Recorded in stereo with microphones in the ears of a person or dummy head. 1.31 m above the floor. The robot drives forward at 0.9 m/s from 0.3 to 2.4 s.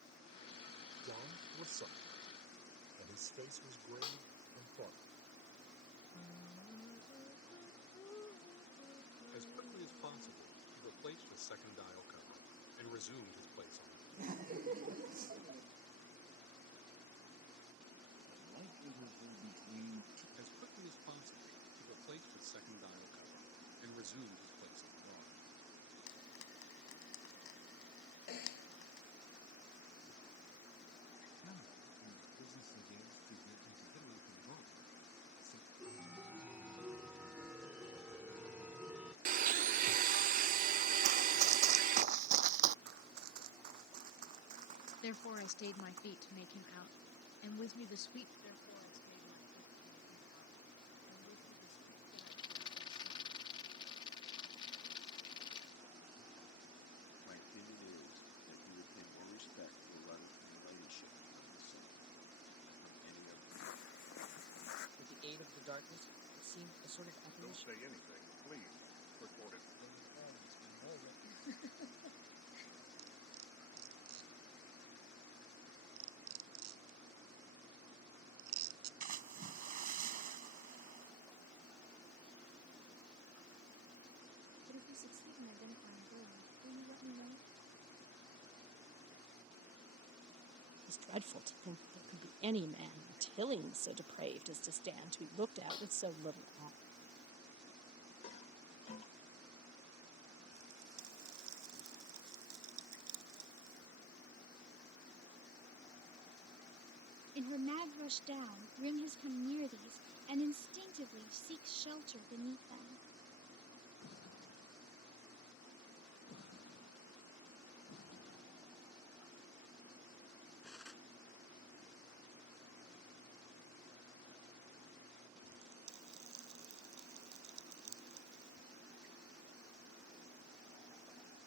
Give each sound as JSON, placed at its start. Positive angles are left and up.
{"t": 1.0, "sound": "a man speaking", "side_deg": -50}
{"t": 4.0, "sound": "a snare drum", "side_deg": 35}
{"t": 6.1, "sound": "singing", "side_deg": 20}
{"t": 9.3, "sound": "a man speaking", "side_deg": 75}
{"t": 14.1, "sound": "laughter", "side_deg": -45}
{"t": 18.2, "sound": "a man speaking", "side_deg": -50}
{"t": 20.4, "sound": "a man speaking", "side_deg": -60}
{"t": 26.1, "sound": "frying", "side_deg": 75}
{"t": 28.3, "sound": "a snare drum", "side_deg": 55}
{"t": 31.4, "sound": "a man speaking", "side_deg": 55}
{"t": 35.8, "sound": "a chime", "side_deg": -10}
{"t": 39.2, "sound": "a blender", "side_deg": -40}
{"t": 41.0, "sound": "running footsteps", "side_deg": -40}
{"t": 42.9, "sound": "running footsteps", "side_deg": -65}
{"t": 45.0, "sound": "a woman speaking", "side_deg": 60}
{"t": 48.4, "sound": "a woman speaking", "side_deg": 75}
{"t": 52.1, "sound": "a rattle", "side_deg": 30}
{"t": 57.2, "sound": "a man speaking", "side_deg": 75}
{"t": 63.5, "sound": "footsteps", "side_deg": 65}
{"t": 65.0, "sound": "a man speaking", "side_deg": -30}
{"t": 67.4, "sound": "a man speaking", "side_deg": 10}
{"t": 69.8, "sound": "a man speaking", "side_deg": 85}
{"t": 71.2, "sound": "a giggle", "side_deg": 60}
{"t": 73.0, "sound": "cutlery clinking", "side_deg": -65}
{"t": 79.0, "sound": "a splash", "side_deg": -50}
{"t": 84.7, "sound": "a woman speaking", "side_deg": -50}
{"t": 90.9, "sound": "a woman speaking", "side_deg": -30}
{"t": 95.7, "sound": "a snare drum", "side_deg": 30}
{"t": 98.2, "sound": "a toilet flushing", "side_deg": 40}
{"t": 100.5, "sound": "a pop", "side_deg": -80}
{"t": 107.3, "sound": "a woman speaking", "side_deg": -35}
{"t": 114.0, "sound": "an explosion", "side_deg": 55}
{"t": 120.6, "sound": "cutlery clinking", "side_deg": 0}
{"t": 125.4, "sound": "a pop", "side_deg": -60}